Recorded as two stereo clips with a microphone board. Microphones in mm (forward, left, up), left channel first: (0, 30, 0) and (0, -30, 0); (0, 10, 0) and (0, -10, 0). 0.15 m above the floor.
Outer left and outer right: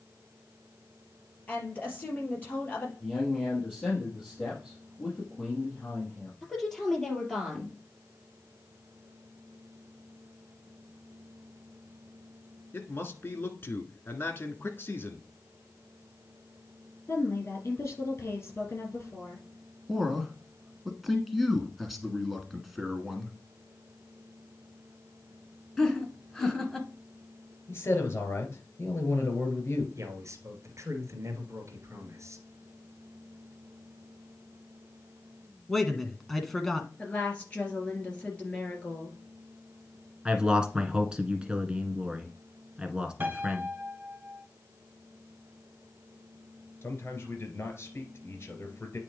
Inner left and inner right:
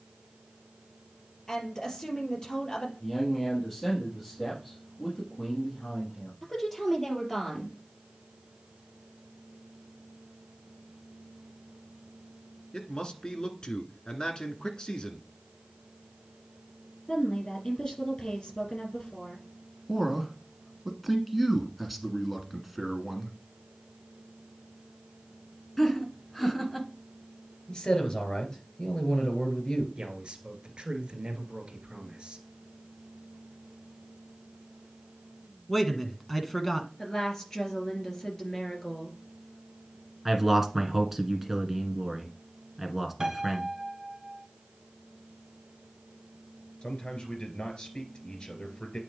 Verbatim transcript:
and assuming the tone of an. The young man descended the steps with the queen behind him. How could you tell me they were gone? It must be looked to, and that in quick season. Suddenly that impish little page spoken of before. Ora, what think you? Asked the reluctant fair one. He said it was all right. He only wanted a word with you. He always spoke the truth and never broke a promise. Wait a minute, I'd forgotten. At last Dressalinda said to Marigold, I have lost my hopes of utility and glory. I have lost my friend. Sometimes we did not speak to each other for days.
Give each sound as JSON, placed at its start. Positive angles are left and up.
{"t": 1.5, "sound": "a woman speaking", "side_deg": 30, "distance_m": 4.0}
{"t": 3.0, "sound": "a man speaking", "side_deg": 20, "distance_m": 3.5}
{"t": 6.4, "sound": "a woman speaking", "side_deg": 10, "distance_m": 3.0}
{"t": 12.7, "sound": "a man speaking", "side_deg": 40, "distance_m": 1.3}
{"t": 17.1, "sound": "a woman speaking", "side_deg": 45, "distance_m": 4.0}
{"t": 19.9, "sound": "a man speaking", "side_deg": 0, "distance_m": 1.4}
{"t": 25.8, "sound": "laughter", "side_deg": 10, "distance_m": 2.0}
{"t": 27.7, "sound": "a man speaking", "side_deg": 40, "distance_m": 3.0}
{"t": 30.0, "sound": "a man speaking", "side_deg": -60, "distance_m": 1.9}
{"t": 35.7, "sound": "a man speaking", "side_deg": 5, "distance_m": 1.1}
{"t": 37.0, "sound": "a woman speaking", "side_deg": 20, "distance_m": 3.0}
{"t": 40.2, "sound": "a man speaking", "side_deg": -15, "distance_m": 1.4}
{"t": 43.2, "sound": "a piano", "side_deg": -30, "distance_m": 1.1}
{"t": 46.8, "sound": "a man speaking", "side_deg": 40, "distance_m": 2.5}